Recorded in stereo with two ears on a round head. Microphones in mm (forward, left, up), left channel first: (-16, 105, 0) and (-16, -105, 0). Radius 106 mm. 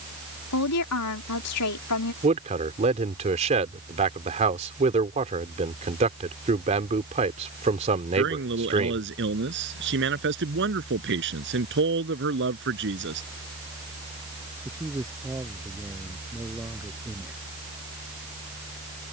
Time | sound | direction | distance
0.5 | a woman speaking | 80° left | ?
2.2 | a man speaking | 30° right (ahead or behind) | ?
8.2 | a man speaking | 50° right (ahead or behind) | ?
14.7 | a man speaking | 15° right (ahead or behind) | ?